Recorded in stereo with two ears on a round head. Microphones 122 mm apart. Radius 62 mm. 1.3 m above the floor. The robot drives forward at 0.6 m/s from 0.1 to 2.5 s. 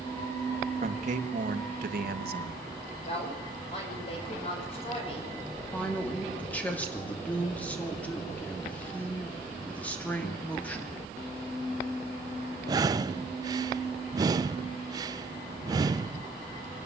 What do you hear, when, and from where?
0.8 s a man speaking: 50° right (ahead or behind), 2.0 m; by 2.6 s 80° right, 1.5 m
3.0 s a woman speaking: 45° left (ahead or behind), 7 m
5.7 s a man speaking: 10° left (ahead or behind), 2.5 m
12.7 s breathing: 30° right (ahead or behind), 0.5 m